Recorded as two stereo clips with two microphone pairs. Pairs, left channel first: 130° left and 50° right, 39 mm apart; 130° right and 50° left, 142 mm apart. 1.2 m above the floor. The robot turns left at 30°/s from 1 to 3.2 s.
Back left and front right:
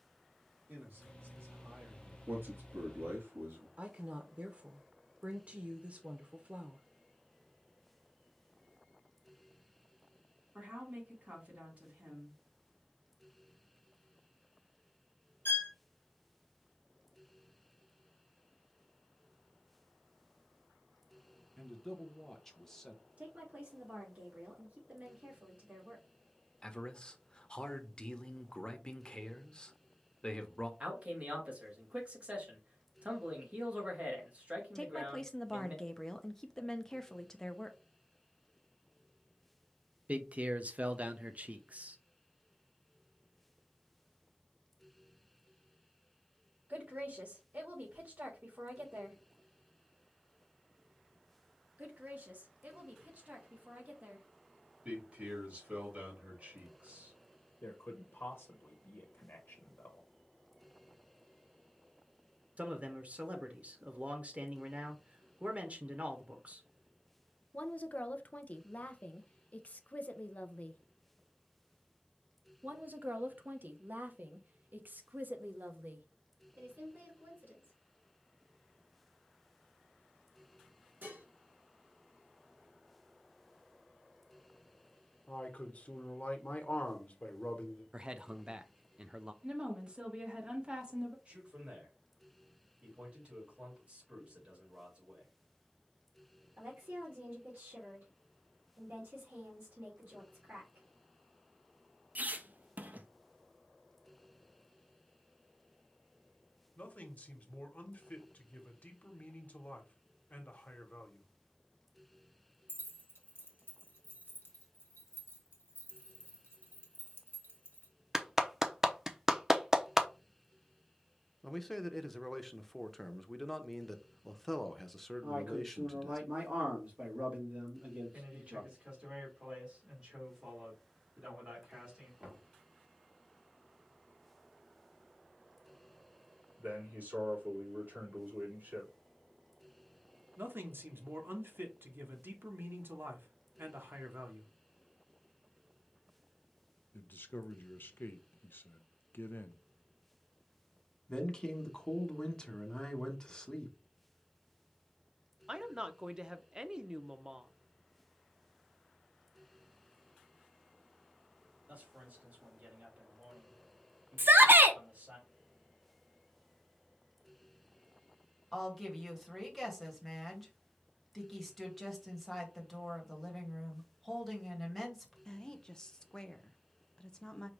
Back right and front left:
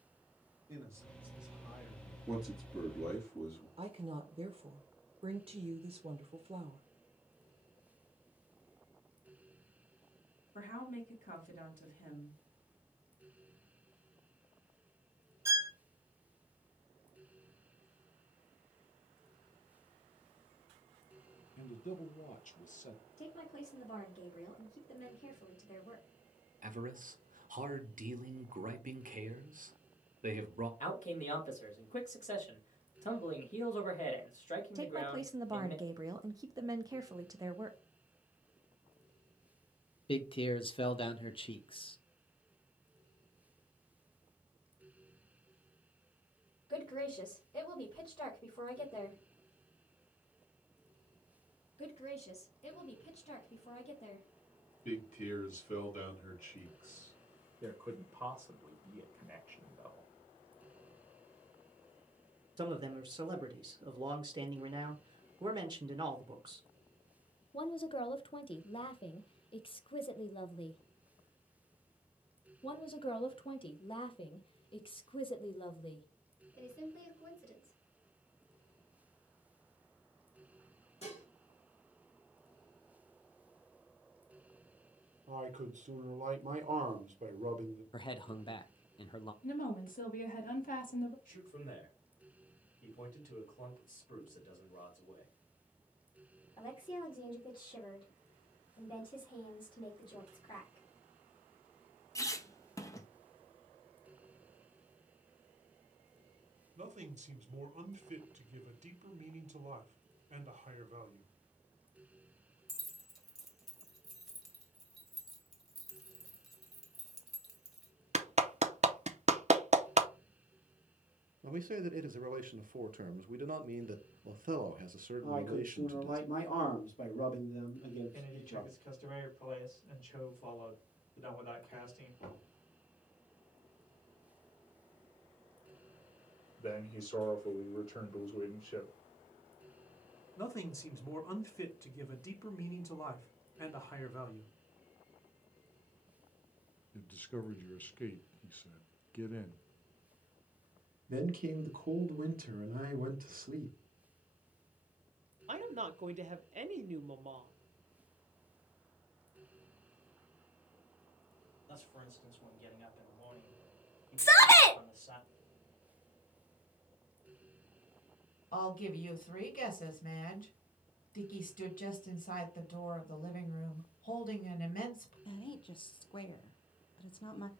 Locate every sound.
0.7 s a man speaking: 20° right, 1.9 m; by 2.2 s 55° right, 1.9 m
2.3 s a man speaking: 35° right, 3 m; by 3.7 s 60° right, 3 m
3.8 s a woman speaking: straight ahead, 0.7 m
10.6 s a woman speaking: 105° right, 3.5 m
15.4 s a violin: 120° left, 1.0 m
21.6 s a man speaking: 155° right, 1.0 m
23.2 s a woman speaking: 95° right, 2.5 m
26.6 s a man speaking: 60° left, 0.9 m
30.8 s a man speaking: 105° right, 1.9 m
34.8 s a woman speaking: 65° left, 0.5 m
40.1 s a man speaking: 90° right, 0.7 m
46.7 s a woman speaking: 80° right, 3 m
51.8 s a woman speaking: 90° right, 1.5 m
54.9 s a man speaking: 100° right, 3 m
57.6 s a man speaking: 130° left, 1.2 m
62.6 s a man speaking: 5° right, 0.8 m
67.5 s a woman speaking: straight behind, 0.6 m
72.6 s a woman speaking: 80° right, 0.9 m
76.5 s a woman speaking: 65° right, 3.5 m
81.0 s dishes clattering: 85° right, 2 m
85.3 s a man speaking: 80° left, 1.1 m
87.9 s a man speaking: 100° right, 0.5 m
89.4 s a woman speaking: 115° right, 1.4 m
91.2 s a man speaking: 100° right, 3 m
96.6 s a woman speaking: 75° right, 2 m
102.2 s a squeak: 70° right, 0.5 m
106.8 s a man speaking: 85° left, 1.1 m
112.7 s keys jangling: 140° left, 1.3 m
118.1 s a clap: 25° left, 0.5 m
121.4 s a man speaking: 45° left, 0.7 m
125.2 s a man speaking: 105° right, 2.0 m
128.1 s a man speaking: 105° right, 2.5 m
132.2 s knocking: 110° right, 1.9 m
136.6 s a man speaking: 90° right, 3 m
140.4 s a man speaking: 60° right, 1.1 m
146.9 s a man speaking: 150° left, 0.7 m
151.1 s a man speaking: 55° left, 1.1 m
155.5 s a woman speaking: 20° left, 0.5 m
161.7 s a man speaking: 100° right, 3 m
164.2 s a shout: 60° right, 1.0 m
168.5 s a woman speaking: 145° right, 1.6 m
175.2 s a woman speaking: 165° right, 0.7 m